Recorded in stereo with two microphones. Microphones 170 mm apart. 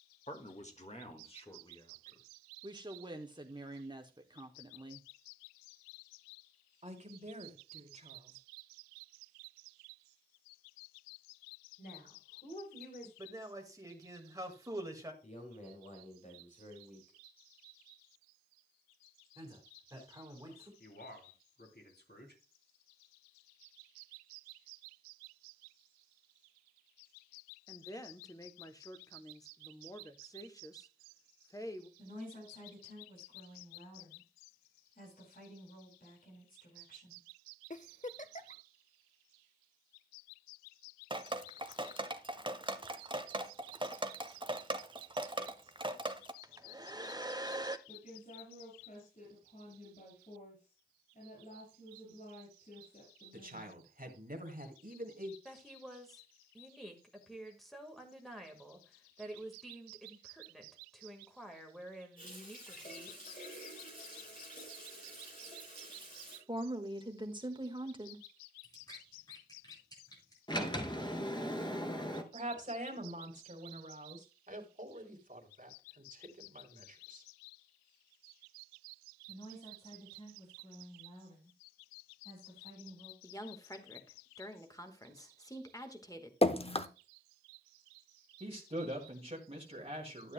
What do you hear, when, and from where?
0.3 s a man speaking: 45° left (ahead or behind), 1.4 m; by 2.3 s 25° left (ahead or behind), 2 m
2.6 s a woman speaking: 25° right (ahead or behind), 0.8 m
6.8 s a woman speaking: 40° right (ahead or behind), 1.9 m
11.8 s a woman speaking: 65° left (ahead or behind), 2.5 m
13.2 s a man speaking: 20° right (ahead or behind), 1.8 m
15.2 s a man speaking: 45° left (ahead or behind), 3.5 m
19.4 s a man speaking: 20° right (ahead or behind), 3 m
20.8 s a man speaking: 75° left (ahead or behind), 3 m
27.7 s a woman speaking: 20° left (ahead or behind), 0.8 m
32.0 s a woman speaking: 55° left (ahead or behind), 4.5 m
37.7 s a giggle: 45° left (ahead or behind), 0.7 m
41.1 s dripping: 30° right (ahead or behind), 0.7 m
46.4 s a hair dryer: 25° right (ahead or behind), 0.5 m
47.9 s a woman speaking: 50° left (ahead or behind), 5 m
53.3 s a man speaking: 55° right (ahead or behind), 2 m
55.5 s a woman speaking: centre (ahead or behind), 1.5 m
62.2 s a running tap: 55° left (ahead or behind), 7 m
66.5 s a woman speaking: 25° right (ahead or behind), 1.4 m
68.6 s chewing: 20° left (ahead or behind), 4 m
70.5 s a sliding door: 25° left (ahead or behind), 1.1 m
72.3 s a woman speaking: 45° right (ahead or behind), 2.5 m
74.5 s a man speaking: 50° right (ahead or behind), 2.5 m
79.3 s a woman speaking: 35° left (ahead or behind), 2.5 m
83.2 s a woman speaking: 20° left (ahead or behind), 1.2 m
86.4 s dripping: 35° left (ahead or behind), 0.6 m
88.4 s a man speaking: 35° right (ahead or behind), 1.9 m